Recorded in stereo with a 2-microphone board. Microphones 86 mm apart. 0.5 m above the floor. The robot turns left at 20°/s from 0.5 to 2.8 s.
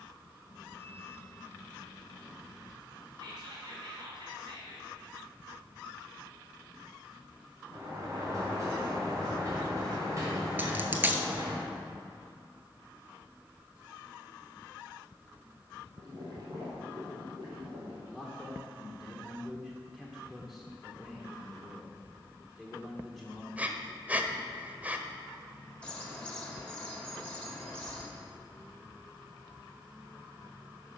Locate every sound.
3.2 s whispering: 60° right (ahead or behind), 3.5 m
7.7 s a sliding door: 40° right (ahead or behind), 3 m
10.6 s a dropped coin: 20° right (ahead or behind), 0.9 m
16.0 s boiling: 50° right (ahead or behind), 3.5 m
18.1 s a man speaking: centre (ahead or behind), 1.0 m
23.6 s breathing: 15° right (ahead or behind), 0.6 m
25.8 s a bird: 15° left (ahead or behind), 1.5 m
27.9 s a thud: 40° right (ahead or behind), 2.5 m